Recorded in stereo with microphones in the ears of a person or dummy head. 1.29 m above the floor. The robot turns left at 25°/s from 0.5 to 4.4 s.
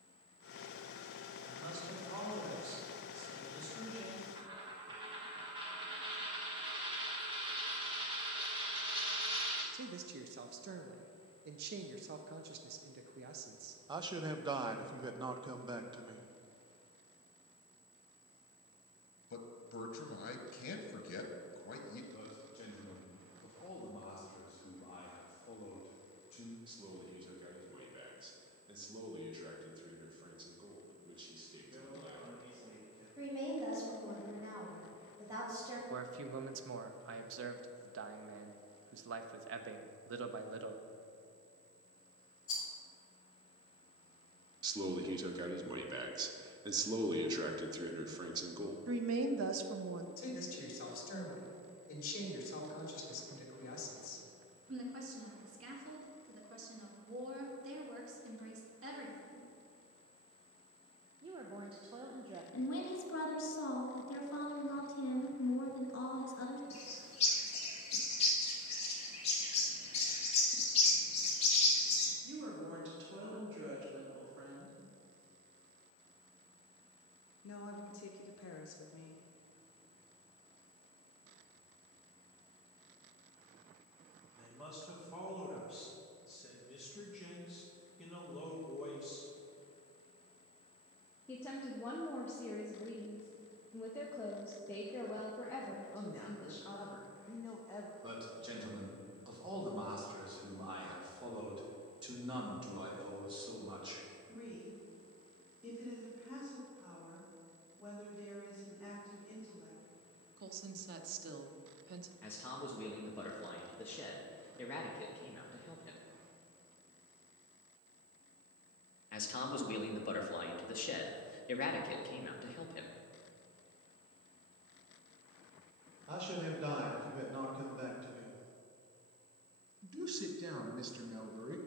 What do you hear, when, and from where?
1.4 s a man speaking: 70° right, 2.5 m; by 4.2 s 140° right, 2.5 m
4.3 s a dropped coin: 30° right (ahead or behind), 1.1 m
9.7 s a man speaking: 55° right (ahead or behind), 0.5 m
13.9 s a man speaking: 25° right (ahead or behind), 0.5 m
19.3 s a man speaking: 65° left (ahead or behind), 0.9 m
22.1 s a man speaking: 30° left (ahead or behind), 0.9 m
26.7 s a man speaking: 25° right (ahead or behind), 1.3 m
31.7 s a man speaking: 35° right (ahead or behind), 2 m
33.2 s a woman speaking: 20° right (ahead or behind), 2.5 m
35.9 s a man speaking: 80° right, 0.7 m
42.5 s a rattle: 40° left (ahead or behind), 2 m
44.6 s a man speaking: 20° right (ahead or behind), 0.6 m
48.9 s a woman speaking: 80° right, 0.8 m
50.2 s a man speaking: 50° left (ahead or behind), 2 m
54.7 s a woman speaking: 85° right, 2 m
61.2 s a woman speaking: 30° right (ahead or behind), 0.6 m
62.5 s a woman speaking: 80° left, 1.7 m
66.7 s a bird: 35° left (ahead or behind), 1.4 m
72.2 s a woman speaking: 75° right (ahead or behind), 2.0 m
77.4 s a woman speaking: 80° left, 0.7 m
84.3 s a man speaking: centre (ahead or behind), 1.6 m
91.3 s a woman speaking: 10° left (ahead or behind), 0.8 m
95.9 s a man speaking: 15° left (ahead or behind), 0.8 m
98.0 s a man speaking: 25° right (ahead or behind), 1.7 m
104.3 s a woman speaking: 10° right (ahead or behind), 2 m
110.4 s a woman speaking: 55° right (ahead or behind), 0.8 m
112.2 s a man speaking: 10° left (ahead or behind), 0.9 m
119.1 s a man speaking: 45° left (ahead or behind), 1.0 m
126.1 s a man speaking: 40° right (ahead or behind), 1.1 m
129.8 s a man speaking: 25° right (ahead or behind), 1.1 m